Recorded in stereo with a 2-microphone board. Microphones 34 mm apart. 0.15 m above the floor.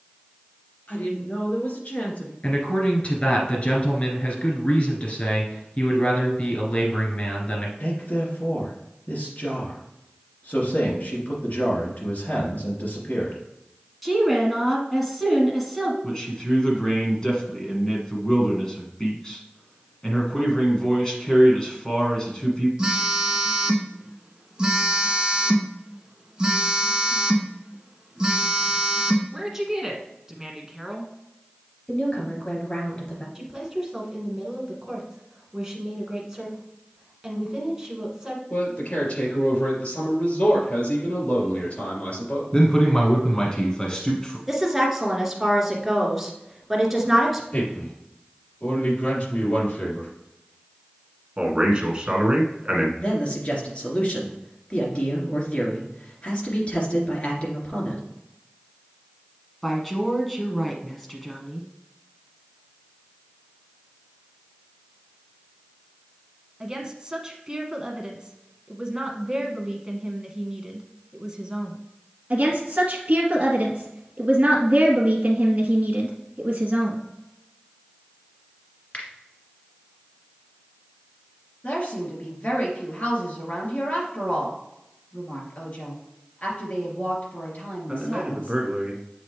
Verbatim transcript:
And according to that the gentleman has good reason to say he would rather be a labouring man than a Take therefore this jar." So saying, she put the jar into his hands and disappeared. She ran off as soon as Silver But she threw the grain deftly amid the wilderness of beaks, and her quavering voice carried as far as the two people. "Where'd you get it?" demanded Carol. The newcomer glared round at the bench. She placed herself in the middle of the courts, where she made a great circle, and within it she wrote several. But the caretaker over at the summer resort has even a lonelier time, I suppose. Then putting my whip in my teeth, I stooped for. This is excellent as far as it goes, but it does not explain. Take me. Only grant me one favor. I'll raise your salary and then. Then the suggested solution, the idea or theory, has to be tested by acting upon it. By George, you're right, Master Johnny. Against such fearful evidence, it was not their belief in him that he needed, it was his own. Against such fearful evidence, it was not their belief in him that he needed, it was his own. There seem to be very few houses around here after all, remarked Ojo, after they had walked for a time in silence. On the night of the burglary,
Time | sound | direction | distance
0.9 | a woman speaking | 60° left (ahead or behind) | 2.5 m
2.4 | a man speaking | 40° left (ahead or behind) | 1.8 m
7.8 | a man speaking | 50° left (ahead or behind) | 2 m
14.0 | a woman speaking | centre (ahead or behind) | 1.5 m
16.0 | a man speaking | 25° left (ahead or behind) | 1.7 m
22.8 | a phone buzzing | 25° right (ahead or behind) | 1.0 m
29.3 | a woman speaking | 10° right (ahead or behind) | 1.3 m
31.9 | a woman speaking | 30° left (ahead or behind) | 2.5 m
33.4 | a woman speaking | 15° right (ahead or behind) | 1.9 m
38.5 | a man speaking | 45° left (ahead or behind) | 3.5 m
42.5 | a man speaking | 25° left (ahead or behind) | 1.2 m
44.5 | a woman speaking | 5° right (ahead or behind) | 1.8 m
47.5 | a man speaking | 45° left (ahead or behind) | 3 m
51.4 | a man speaking | 25° right (ahead or behind) | 1.2 m
53.0 | a man speaking | 35° left (ahead or behind) | 2 m
59.6 | a woman speaking | 10° left (ahead or behind) | 1.2 m
66.6 | a woman speaking | 20° right (ahead or behind) | 1.1 m
72.3 | a woman speaking | 45° right (ahead or behind) | 1.3 m
78.9 | a finger snap | 40° left (ahead or behind) | 1.8 m
81.6 | a woman speaking | 45° left (ahead or behind) | 3 m
87.9 | a man speaking | 20° right (ahead or behind) | 1.4 m